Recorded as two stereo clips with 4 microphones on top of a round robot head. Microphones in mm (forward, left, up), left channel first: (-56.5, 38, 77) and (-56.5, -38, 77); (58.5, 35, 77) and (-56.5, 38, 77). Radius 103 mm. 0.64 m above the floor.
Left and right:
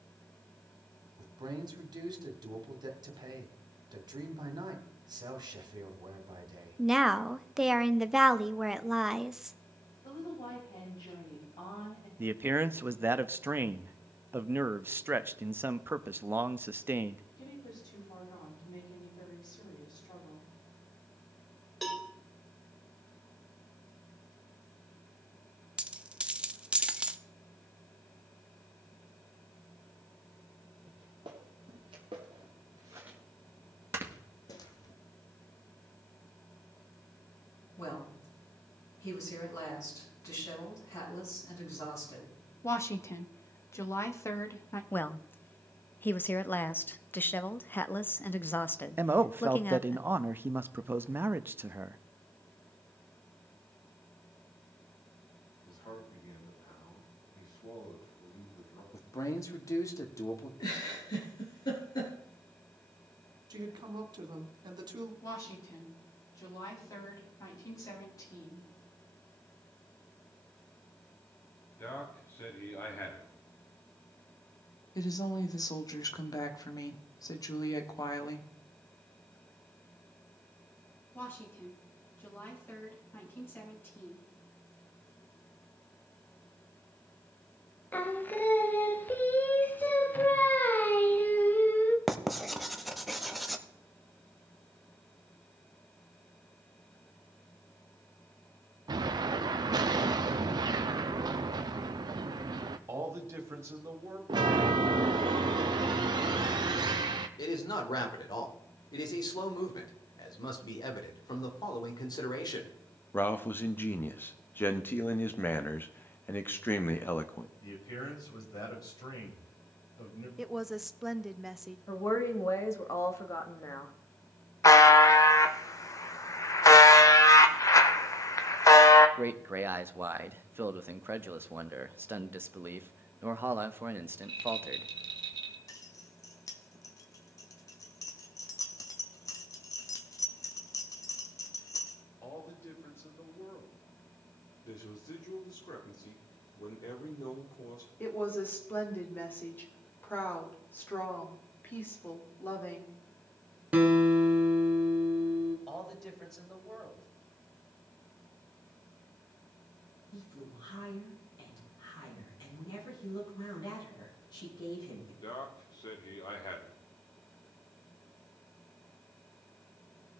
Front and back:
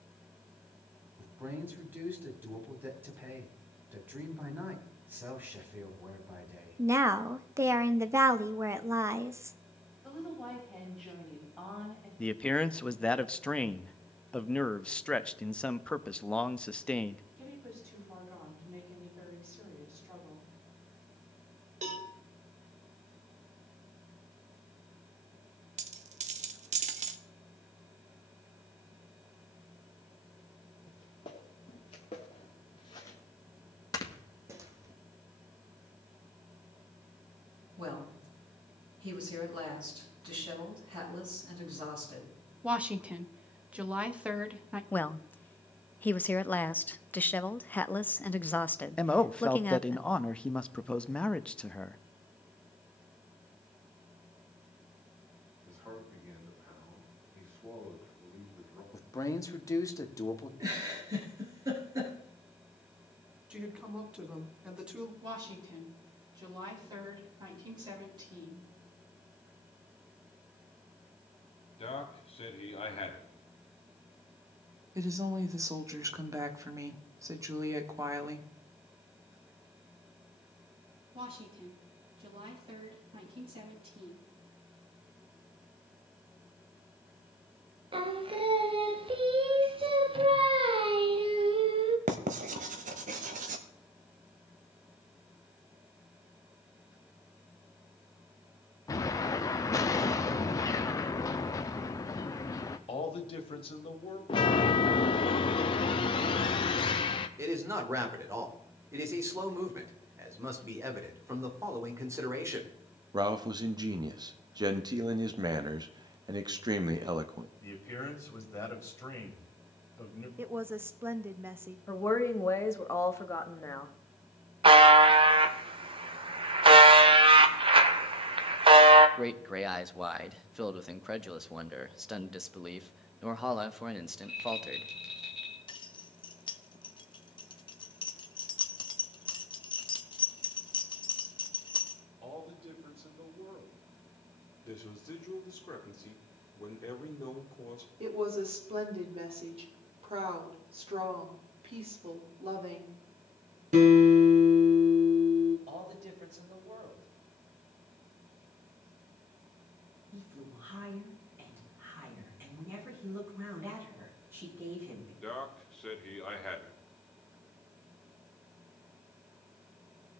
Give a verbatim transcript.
With brains reduced to doable debt to pay, that dream by night, sell Sheffield ware by day. Now they are in the valley where it lies. The little white hen journeyed on and the appearance was that of strain, of nerves stretched in some purpose long sustained. Kitty was too far gone to make any very serious struggle. Well, he was here at last, disheveled, hatless, and exhausted. Washington, July third. Well, he was here at last, disheveled, hatless, and exhausted. M O felt that in honor he must propose marriage to her. His heart began to pound. He swallowed to relieve the drop. With brains reduced to doable. She had come up to him, and the two... Washington, July third, nineteen seventeen. Doc, said he, I had it. It is only the soldiers come back for me, said Juliet quietly. Washington, July third, nineteen seventeen. I'm gonna be so bright. All the difference in the world. It is not rapid at all. It is a slow movement, as must be evident from the following consideration. Ralph was ingenious, genteel in his manners, and extremely eloquent. The appearance was that of strain. Of it was a splendid message. Her worrying ways were all forgotten now. Great gray eyes wide, filled with incredulous wonder, stunned disbelief, Norhala for an instant faltered. All the difference in the world. There's a residual discrepancy when every known cause. It was a splendid message. Proud, strong, peaceful, loving. All the difference in the world. He flew higher and higher, and whenever he looked round at her, she gave him. Doc, said he, I had it.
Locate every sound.
1.2 s a man speaking: 110° right, 2 m
6.8 s a woman speaking: 165° right, 0.7 m
10.0 s a woman speaking: 90° left, 5 m
12.2 s a man speaking: 70° right, 0.6 m
17.4 s a woman speaking: 110° left, 7.5 m
21.8 s a cowbell: straight behind, 2 m
25.8 s a dropped coin: 165° right, 0.7 m
30.9 s footsteps: 55° right, 1.7 m; by 34.9 s 120° left, 1.2 m
33.9 s snoring: 45° right, 1.4 m
37.8 s a woman speaking: 135° left, 7.5 m
42.6 s a woman speaking: 105° left, 1.2 m
44.9 s a woman speaking: 60° left, 0.6 m
49.0 s a man speaking: 70° right, 0.6 m
55.6 s a man speaking: 110° left, 6.5 m
58.9 s a man speaking: 55° left, 1.5 m
60.6 s a giggle: 120° left, 4 m
63.5 s a woman speaking: 100° right, 2 m
65.2 s a woman speaking: 130° left, 6 m
71.8 s a man speaking: 30° left, 2 m
75.0 s a woman speaking: 120° left, 1.5 m
81.1 s a woman speaking: 145° left, 5.5 m
87.9 s singing: 150° left, 1.1 m
92.1 s writing: straight behind, 0.9 m
98.9 s an explosion: 65° right, 0.6 m
102.9 s a man speaking: 35° right, 1.9 m
104.3 s a chime: 55° right, 0.6 m
107.4 s a man speaking: 115° left, 2 m
113.1 s a man speaking: 140° left, 0.8 m
117.6 s a man speaking: 65° left, 3 m
120.4 s a woman speaking: 170° right, 0.7 m
121.9 s a woman speaking: 55° left, 1.3 m
124.6 s a buzzer: 135° left, 0.8 m
129.2 s a man speaking: 100° right, 0.8 m
134.2 s a rattle: 95° right, 0.7 m
135.7 s keys jangling: 45° left, 0.9 m
142.2 s a man speaking: 145° left, 3.5 m
144.6 s a man speaking: 70° left, 2.5 m
148.0 s a woman speaking: 150° left, 3 m
153.7 s a guitar: 160° right, 2 m
155.7 s a man speaking: 170° left, 4.5 m
160.1 s a woman speaking: 110° left, 5 m
165.2 s a man speaking: 80° left, 2 m